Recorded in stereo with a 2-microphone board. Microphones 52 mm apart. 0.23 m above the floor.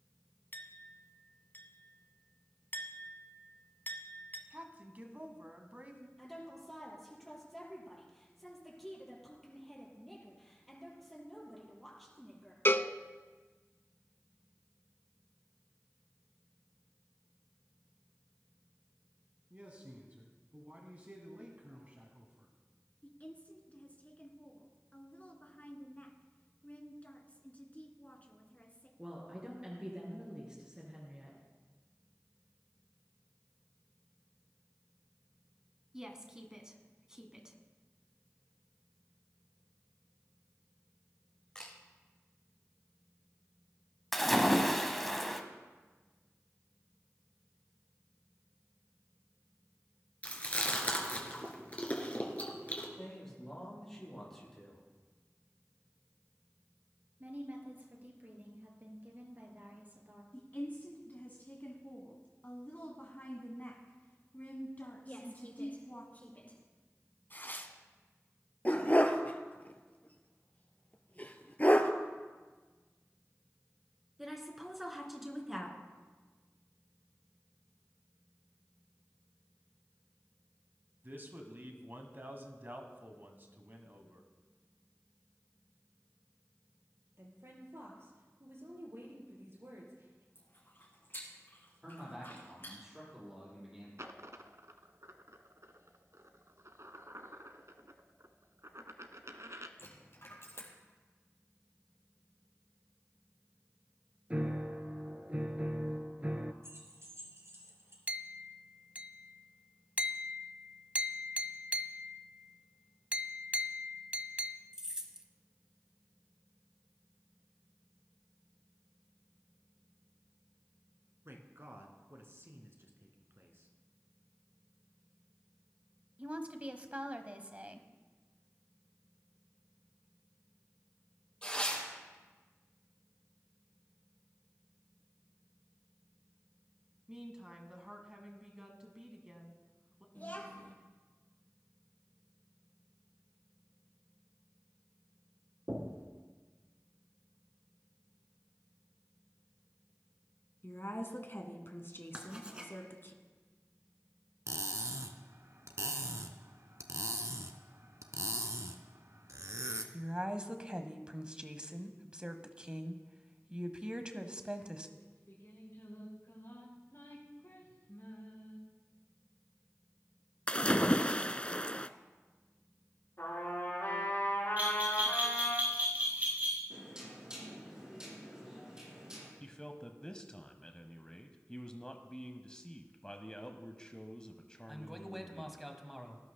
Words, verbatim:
Captain, give over, a brave... And Uncle Silas, who trusts everybody, sends the key to the pumpkin-headed nigger, and don't send nobody to watch the nigger. Yes, he answered. But why do you say the late Colonel Shackelford? The instant it has taken hold, a little behind the neck, Rim darts into deep water with her assailant. Well, I don't envy them in the least, said Henriette. Yes, keep it. Keep it. Many methods for deep breathing have been given by various authorities. The instant it has taken hold, a little behind the neck, Rim darts yes, into keep deep it. Water. Keep it. Then I suppose I'll have to do without. This would leave one thousand doubtful ones to win over. Then friend Fox, who was only waiting for these words, turned my back upon him, struck the log, and began. Great God, what a scene is just taking place. He wants to be a scholar, they say. Meantime, the heart having begun to beat again. Yes. Your eyes look heavy, Prince Jason, observed the king. Your eyes look heavy, Prince Jason, observed the king. You appear to have spent a... Beginning to look a lot like Christmas. He felt that this time, at any rate, he was not being deceived by the outward shows of a charming... I'm going away to Moscow tomorrow.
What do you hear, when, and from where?
0.5 s a clink: 40° left (ahead or behind), 1.3 m
4.5 s a woman speaking: 30° right (ahead or behind), 1.7 m
6.2 s a woman speaking: 5° left (ahead or behind), 5.5 m
12.7 s a cowbell: 45° left (ahead or behind), 0.6 m
19.5 s a man speaking: 30° right (ahead or behind), 2 m
23.0 s a woman speaking: 25° left (ahead or behind), 3 m
29.0 s a woman speaking: 15° right (ahead or behind), 4 m
35.9 s a woman speaking: 15° right (ahead or behind), 2.5 m
41.5 s a camera shutter: 15° left (ahead or behind), 4 m
44.1 s a splash: 5° left (ahead or behind), 1.5 m
50.2 s chewing: 30° left (ahead or behind), 3 m
53.0 s a man speaking: 5° left (ahead or behind), 8 m
57.2 s a woman speaking: 35° right (ahead or behind), 3.5 m
60.3 s a woman speaking: 30° left (ahead or behind), 1.7 m
65.0 s a woman speaking: 30° left (ahead or behind), 6.5 m
67.3 s tearing paper: 40° left (ahead or behind), 1.4 m
68.7 s a dog barking: 30° left (ahead or behind), 1.4 m
74.2 s a woman speaking: 5° right (ahead or behind), 3.5 m
81.0 s a man speaking: 40° right (ahead or behind), 2 m
87.2 s a woman speaking: 50° right (ahead or behind), 5 m
90.3 s chewing: 40° left (ahead or behind), 7 m
91.8 s a man speaking: 10° right (ahead or behind), 9 m
94.0 s a dropped coin: 65° right (ahead or behind), 1.1 m
99.8 s a dropped coin: 50° left (ahead or behind), 3.5 m
104.3 s a piano: 25° right (ahead or behind), 1.0 m
106.6 s keys jangling: 55° right (ahead or behind), 3 m
108.1 s a clink: 30° right (ahead or behind), 0.7 m
114.7 s keys jangling: 15° right (ahead or behind), 1.2 m
121.2 s a man speaking: 50° right (ahead or behind), 2.5 m
126.2 s a woman speaking: 25° right (ahead or behind), 1.1 m
131.4 s tearing paper: 15° left (ahead or behind), 6.5 m
137.1 s a woman speaking: 15° right (ahead or behind), 1.7 m
140.2 s a child speaking: 35° left (ahead or behind), 3.5 m
145.7 s knocking: 55° right (ahead or behind), 2.5 m
150.6 s a woman speaking: 45° left (ahead or behind), 2 m
152.1 s writing: 20° right (ahead or behind), 2.5 m
154.5 s cutlery clinking: 65° right (ahead or behind), 1.3 m
159.9 s a woman speaking: 15° right (ahead or behind), 1.1 m
165.0 s singing: 45° left (ahead or behind), 8.5 m
170.5 s a splash: 20° left (ahead or behind), 0.6 m
173.2 s a trumpet: 45° left (ahead or behind), 9.5 m
174.6 s a bell: 35° right (ahead or behind), 5.5 m
176.7 s knocking: 15° right (ahead or behind), 8.5 m
179.4 s a man speaking: 20° left (ahead or behind), 1.0 m
184.7 s a man speaking: centre (ahead or behind), 1.7 m